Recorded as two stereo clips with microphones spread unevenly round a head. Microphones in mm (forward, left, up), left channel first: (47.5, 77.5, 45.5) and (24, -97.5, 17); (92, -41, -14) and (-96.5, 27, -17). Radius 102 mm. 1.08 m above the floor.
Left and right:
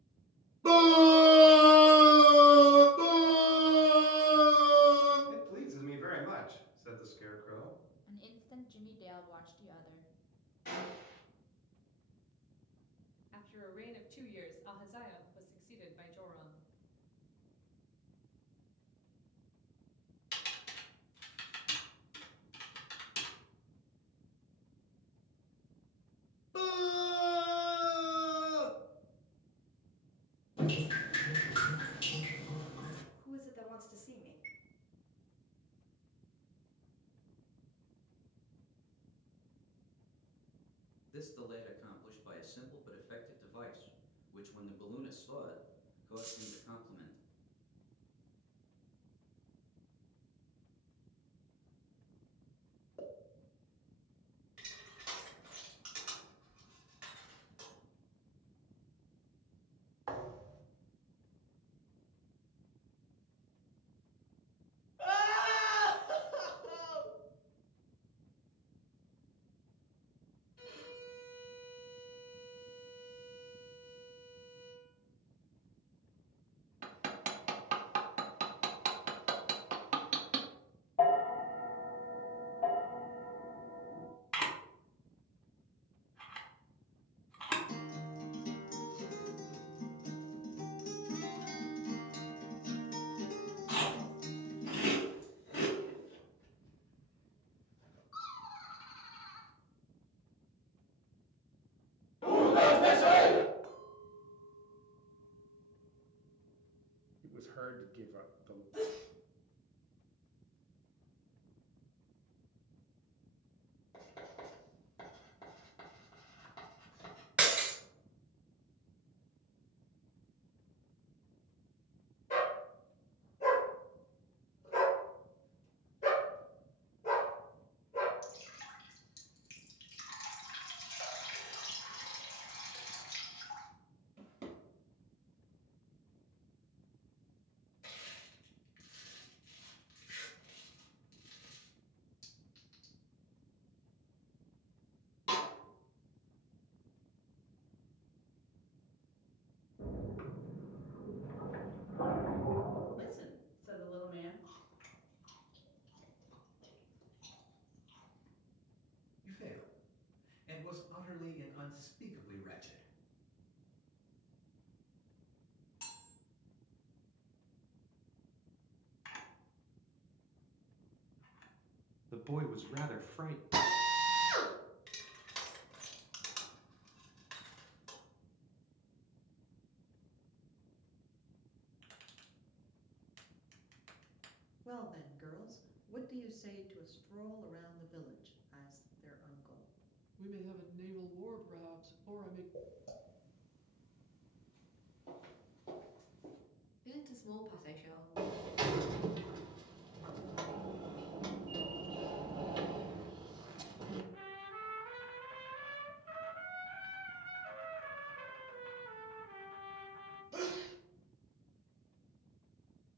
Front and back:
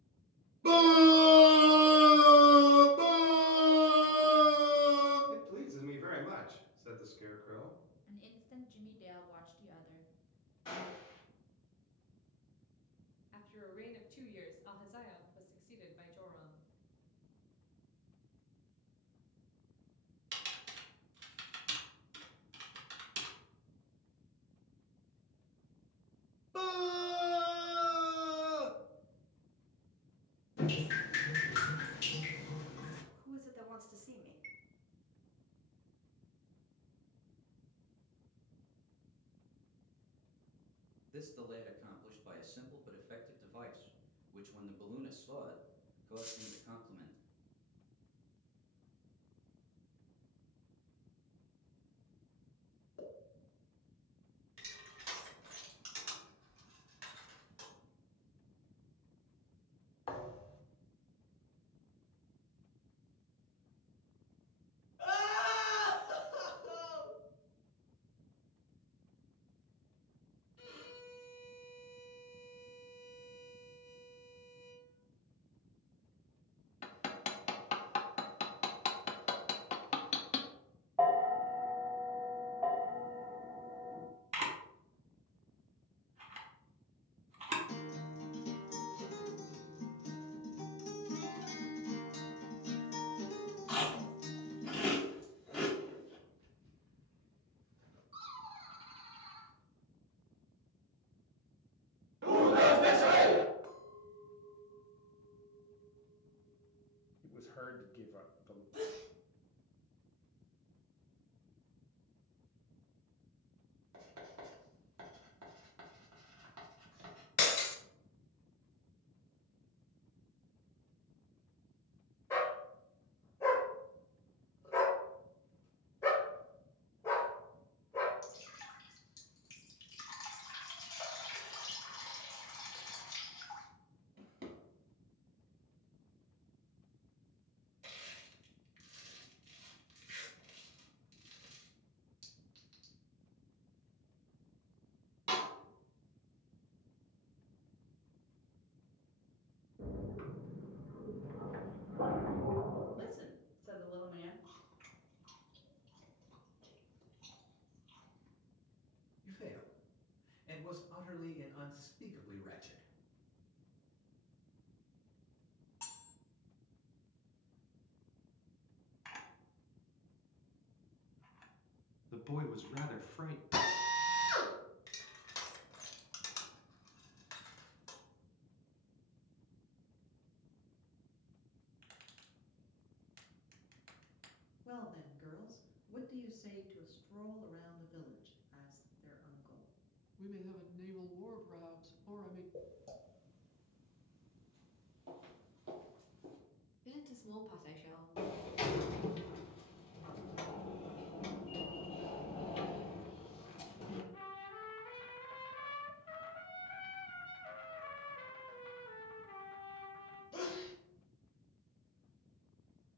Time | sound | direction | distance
0.6 | a scream | 165° right | 1.3 m
3.0 | a scream | 125° left | 2 m
5.3 | a man speaking | 95° left | 2 m
8.1 | a woman speaking | 15° left | 0.5 m
10.7 | a gunshot | 45° left | 2.0 m
13.3 | a woman speaking | 30° left | 0.9 m
20.3 | typing on a keyboard | 125° left | 1.0 m
26.5 | a scream | 70° left | 0.7 m
30.6 | dripping | 20° left | 0.7 m
33.1 | a woman speaking | 130° left | 1.1 m
34.4 | a chime | 140° left | 0.6 m
41.1 | a man speaking | 105° left | 0.8 m
46.2 | a dropped coin | 120° right | 0.8 m
53.0 | a pop | straight ahead | 0.9 m
54.6 | crushing | 175° left | 1.6 m
60.1 | a thud | 30° right | 0.7 m
65.0 | crying | 5° right | 1.1 m
70.6 | a violin | 40° left | 1.5 m
76.8 | hammering | 55° right | 0.5 m
81.0 | a bell | 85° left | 0.7 m
84.3 | a camera shutter | straight behind | 0.8 m
87.7 | a guitar | 40° left | 0.8 m
93.7 | chewing | 65° left | 1.7 m
96.3 | footsteps | 160° left | 2 m
98.1 | laughter | 95° left | 0.9 m
102.2 | a shout | 145° left | 0.8 m
103.6 | a clink | 135° right | 0.7 m
107.2 | a man speaking | 95° right | 0.5 m
108.7 | a sneeze | 170° left | 2 m
113.9 | writing | 155° left | 1.6 m
117.4 | breaking glass | 10° right | 1.3 m
122.3 | a dog barking | 55° left | 1.1 m
128.2 | dripping | 55° left | 1.1 m
134.2 | a drawer | 155° right | 1.0 m
137.8 | crushing | 110° left | 1.1 m
142.2 | a clink | 155° left | 1.9 m
145.3 | a snare drum | 120° left | 1.8 m
149.8 | a splash | 115° left | 1.4 m
153.0 | a woman speaking | 90° left | 2.5 m
154.4 | chewing | 110° left | 2.5 m
159.2 | a man speaking | 50° left | 2 m
165.8 | cutlery clinking | 60° left | 0.8 m
169.1 | a camera shutter | 70° left | 0.8 m
172.1 | a man speaking | 25° right | 0.6 m
173.5 | a drill | 35° right | 1.1 m
174.9 | crushing | 25° left | 0.8 m
181.8 | tapping | 150° right | 0.9 m
184.7 | a woman speaking | 20° right | 0.8 m
190.2 | a woman speaking | 110° right | 0.8 m
192.5 | footsteps | 95° left | 1.8 m
196.8 | a woman speaking | 40° left | 1.0 m
198.2 | a sliding door | 65° right | 0.5 m
204.1 | a trumpet | 50° right | 0.7 m
210.3 | a sneeze | 65° right | 0.8 m